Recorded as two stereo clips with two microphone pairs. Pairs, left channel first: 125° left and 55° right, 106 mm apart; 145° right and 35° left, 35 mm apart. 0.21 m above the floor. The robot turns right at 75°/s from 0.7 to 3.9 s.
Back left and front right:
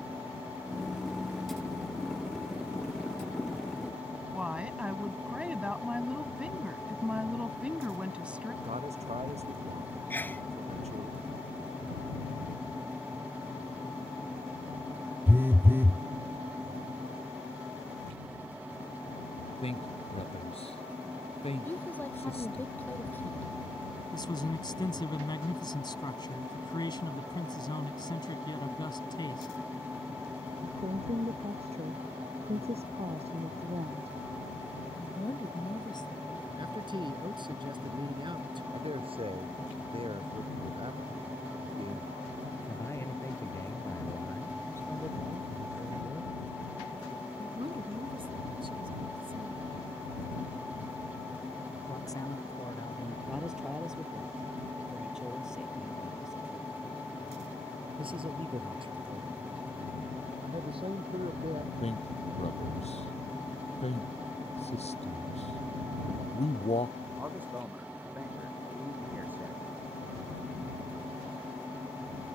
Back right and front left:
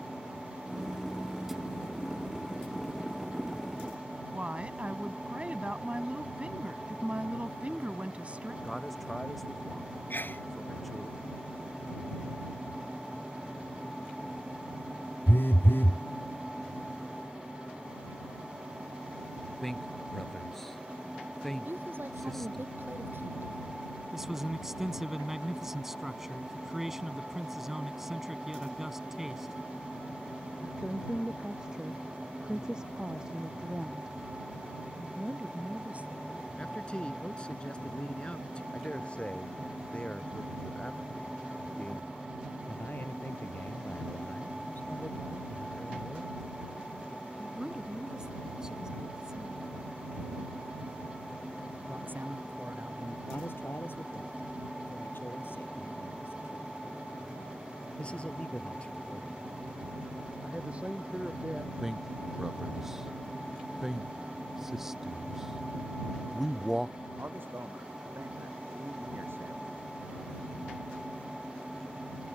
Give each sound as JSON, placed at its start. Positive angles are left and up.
{"t": 4.3, "sound": "a woman speaking", "azimuth_deg": 20}
{"t": 8.6, "sound": "a man speaking", "azimuth_deg": -60}
{"t": 10.1, "sound": "a sneeze", "azimuth_deg": -165}
{"t": 15.3, "sound": "a phone buzzing", "azimuth_deg": -125}
{"t": 19.6, "sound": "a man speaking", "azimuth_deg": 130}
{"t": 21.6, "sound": "a woman speaking", "azimuth_deg": 50}
{"t": 24.1, "sound": "a man speaking", "azimuth_deg": 110}
{"t": 30.6, "sound": "a woman speaking", "azimuth_deg": -35}
{"t": 35.0, "sound": "a woman speaking", "azimuth_deg": 85}
{"t": 36.5, "sound": "a man speaking", "azimuth_deg": -90}
{"t": 38.7, "sound": "a man speaking", "azimuth_deg": -85}
{"t": 42.7, "sound": "a man speaking", "azimuth_deg": -170}
{"t": 47.4, "sound": "a woman speaking", "azimuth_deg": -35}
{"t": 51.9, "sound": "a man speaking", "azimuth_deg": 70}
{"t": 53.3, "sound": "a man speaking", "azimuth_deg": -140}
{"t": 58.0, "sound": "a man speaking", "azimuth_deg": -85}
{"t": 60.4, "sound": "a man speaking", "azimuth_deg": -20}
{"t": 61.8, "sound": "a man speaking", "azimuth_deg": 115}
{"t": 67.2, "sound": "a man speaking", "azimuth_deg": 20}